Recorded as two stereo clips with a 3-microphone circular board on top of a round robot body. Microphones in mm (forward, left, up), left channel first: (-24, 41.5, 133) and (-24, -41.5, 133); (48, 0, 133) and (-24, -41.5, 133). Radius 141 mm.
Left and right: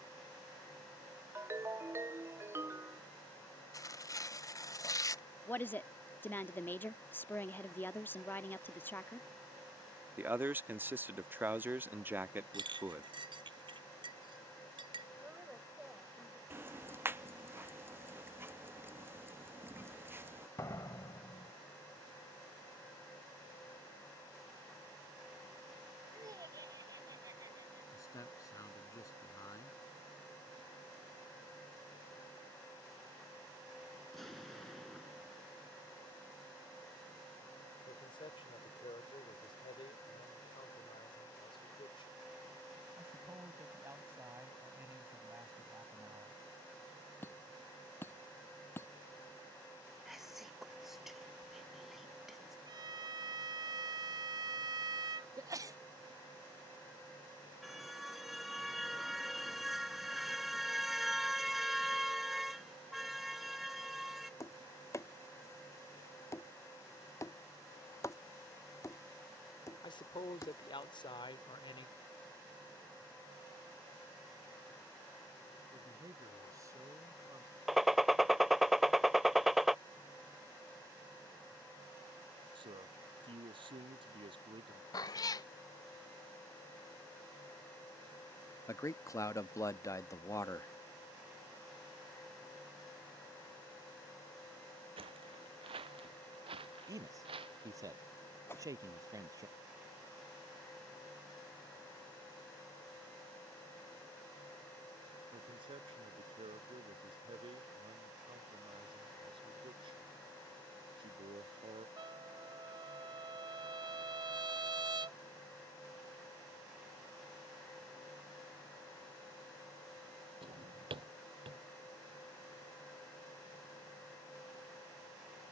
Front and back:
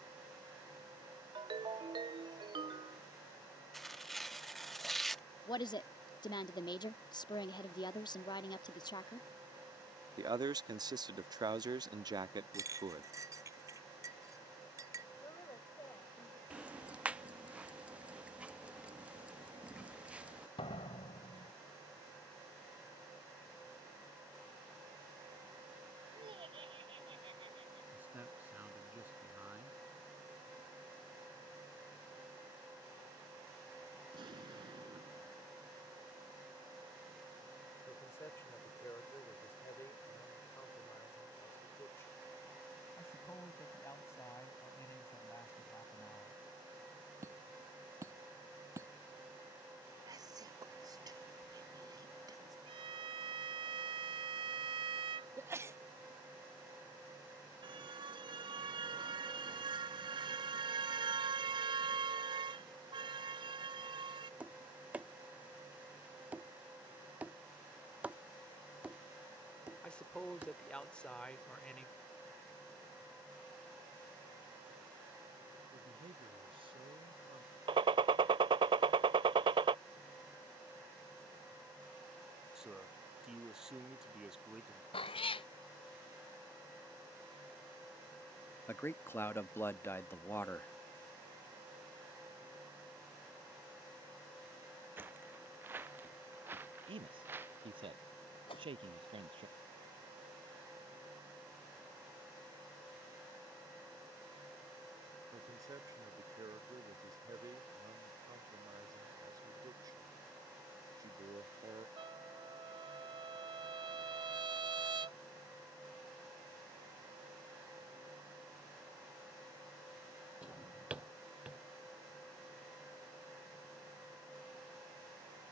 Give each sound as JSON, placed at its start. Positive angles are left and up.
{"t": 1.4, "sound": "a ringtone", "azimuth_deg": -145}
{"t": 3.7, "sound": "tearing paper", "azimuth_deg": 120}
{"t": 5.5, "sound": "a woman speaking", "azimuth_deg": 30}
{"t": 10.2, "sound": "a man speaking", "azimuth_deg": -150}
{"t": 12.5, "sound": "a clink", "azimuth_deg": -100}
{"t": 15.2, "sound": "a woman speaking", "azimuth_deg": -10}
{"t": 16.5, "sound": "ticking", "azimuth_deg": -95}
{"t": 20.6, "sound": "a door slam", "azimuth_deg": 35}
{"t": 26.1, "sound": "laughter", "azimuth_deg": -135}
{"t": 27.9, "sound": "a man speaking", "azimuth_deg": 140}
{"t": 34.0, "sound": "an explosion", "azimuth_deg": 180}
{"t": 37.9, "sound": "a man speaking", "azimuth_deg": 90}
{"t": 43.0, "sound": "a man speaking", "azimuth_deg": -25}
{"t": 47.2, "sound": "hammering", "azimuth_deg": 155}
{"t": 50.0, "sound": "whispering", "azimuth_deg": -175}
{"t": 52.7, "sound": "a violin", "azimuth_deg": -130}
{"t": 55.4, "sound": "a sneeze", "azimuth_deg": -105}
{"t": 57.6, "sound": "a car horn", "azimuth_deg": 180}
{"t": 64.4, "sound": "tapping", "azimuth_deg": 140}
{"t": 69.8, "sound": "a man speaking", "azimuth_deg": 110}
{"t": 75.7, "sound": "a man speaking", "azimuth_deg": -140}
{"t": 77.7, "sound": "a gunshot", "azimuth_deg": 180}
{"t": 82.5, "sound": "a man speaking", "azimuth_deg": -65}
{"t": 84.9, "sound": "a cat meowing", "azimuth_deg": 45}
{"t": 88.7, "sound": "a man speaking", "azimuth_deg": 75}
{"t": 95.0, "sound": "footsteps", "azimuth_deg": -80}
{"t": 96.9, "sound": "a man speaking", "azimuth_deg": -140}
{"t": 98.5, "sound": "a whoosh", "azimuth_deg": 25}
{"t": 105.3, "sound": "a man speaking", "azimuth_deg": -105}
{"t": 112.0, "sound": "a trumpet", "azimuth_deg": -120}
{"t": 120.4, "sound": "a drawer", "azimuth_deg": -70}